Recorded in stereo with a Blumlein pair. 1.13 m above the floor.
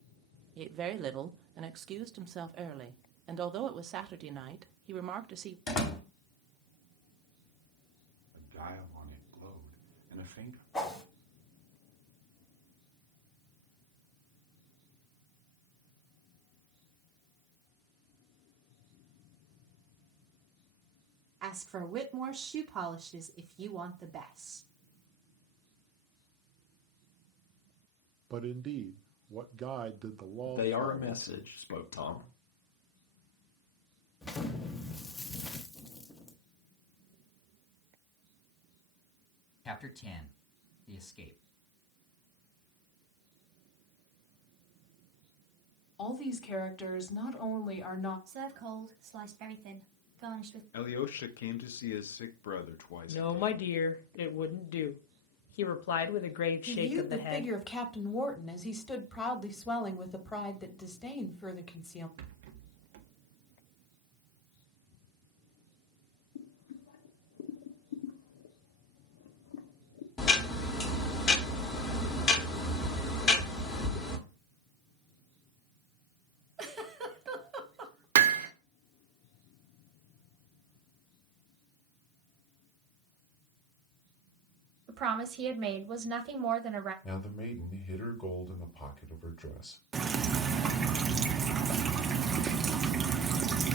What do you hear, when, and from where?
0.6 s a woman speaking: 35° right, 0.5 m
5.7 s a door slam: 35° left, 1.1 m
8.3 s a man speaking: 65° right, 0.7 m
10.7 s a whoosh: 20° left, 1.4 m
21.4 s a woman speaking: 30° right, 0.6 m
28.3 s a man speaking: 30° right, 0.5 m
30.5 s a man speaking: 55° left, 0.6 m
34.2 s an explosion: 15° left, 0.7 m
39.6 s a man speaking: 20° left, 1.3 m
46.0 s a woman speaking: 35° left, 1.1 m
48.3 s a woman speaking: 45° right, 1.0 m
50.7 s a man speaking: 55° left, 0.6 m
53.1 s a woman speaking: 50° left, 0.6 m
56.7 s a woman speaking: 15° left, 1.2 m
62.2 s a rattle: 55° right, 0.5 m
66.3 s boiling: 60° left, 0.6 m
70.2 s ticking: 30° left, 0.9 m
76.6 s a giggle: 25° right, 0.9 m
78.2 s hammering: 60° right, 0.8 m
84.9 s a woman speaking: 35° right, 0.9 m
87.0 s a man speaking: 25° left, 1.1 m
89.9 s dripping: 20° right, 0.6 m